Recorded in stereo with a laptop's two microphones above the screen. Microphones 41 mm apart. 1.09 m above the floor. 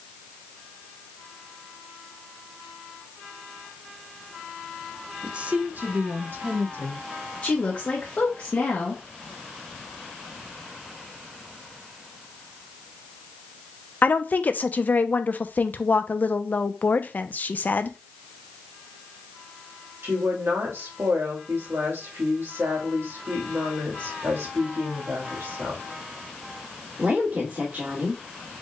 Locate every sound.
5.2 s a woman speaking: 25° right (ahead or behind), 0.7 m; by 7.0 s 75° right (ahead or behind), 1.7 m
7.4 s a woman speaking: 35° left (ahead or behind), 1.2 m
14.0 s a woman speaking: 45° left (ahead or behind), 0.6 m
20.0 s a woman speaking: 80° right, 2.5 m
27.0 s a woman speaking: 45° right (ahead or behind), 2.5 m